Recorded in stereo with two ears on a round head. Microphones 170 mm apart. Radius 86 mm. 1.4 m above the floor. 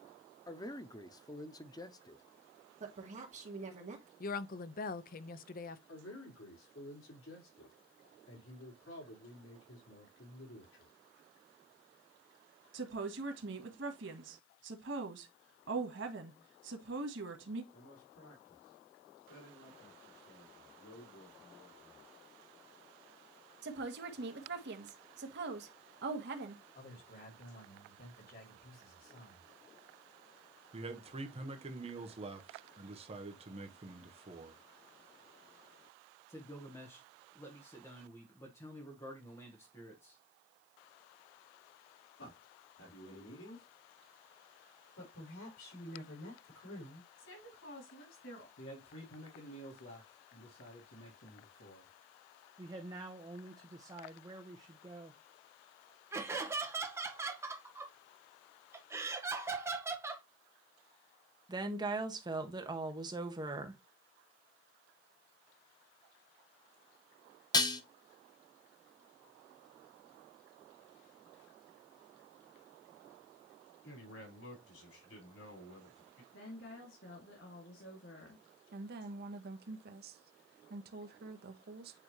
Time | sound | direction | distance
0.5 | a man speaking | 20° left (ahead or behind) | 0.6 m
2.8 | a woman speaking | 40° right (ahead or behind) | 2 m
4.2 | a woman speaking | 45° left (ahead or behind) | 0.5 m
5.9 | a man speaking | 85° left | 4.5 m
12.7 | a woman speaking | 65° right (ahead or behind) | 1.5 m
17.7 | a man speaking | 90° left | 3.5 m
23.6 | a woman speaking | 65° right (ahead or behind) | 1.5 m
26.8 | a man speaking | 55° left (ahead or behind) | 3 m
30.7 | a man speaking | 35° right (ahead or behind) | 1.2 m
36.3 | a man speaking | 15° left (ahead or behind) | 1.3 m
42.2 | a man speaking | 80° left | 3.5 m
45.0 | a woman speaking | 90° left | 4.5 m
47.2 | a woman speaking | 70° left (ahead or behind) | 3 m
48.6 | a man speaking | 80° left | 2 m
52.6 | a man speaking | 20° right (ahead or behind) | 0.9 m
56.1 | laughter | 15° right (ahead or behind) | 1.5 m
61.5 | a woman speaking | 25° right (ahead or behind) | 1.4 m
67.5 | dishes clattering | 20° left (ahead or behind) | 0.7 m
73.8 | a man speaking | 80° left | 4.5 m
76.3 | a woman speaking | 65° left (ahead or behind) | 2.5 m
78.7 | a woman speaking | 55° right (ahead or behind) | 1.0 m